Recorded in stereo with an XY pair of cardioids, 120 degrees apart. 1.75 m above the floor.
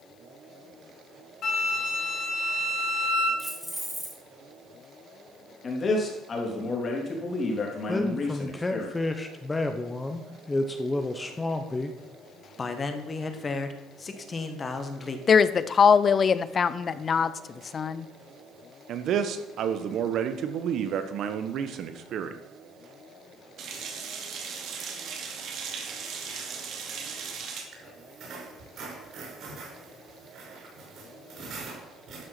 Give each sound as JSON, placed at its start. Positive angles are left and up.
{"t": 1.4, "sound": "a flute", "azimuth_deg": 55, "distance_m": 4.5}
{"t": 3.4, "sound": "keys jangling", "azimuth_deg": -5, "distance_m": 3.0}
{"t": 5.6, "sound": "a man speaking", "azimuth_deg": 35, "distance_m": 3.5}
{"t": 7.9, "sound": "a man speaking", "azimuth_deg": 20, "distance_m": 0.9}
{"t": 12.6, "sound": "a man speaking", "azimuth_deg": 30, "distance_m": 1.6}
{"t": 15.3, "sound": "a woman speaking", "azimuth_deg": 40, "distance_m": 0.6}
{"t": 18.9, "sound": "a man speaking", "azimuth_deg": -60, "distance_m": 1.3}
{"t": 23.6, "sound": "a running tap", "azimuth_deg": -60, "distance_m": 2.5}
{"t": 27.7, "sound": "a squeak", "azimuth_deg": -60, "distance_m": 5.0}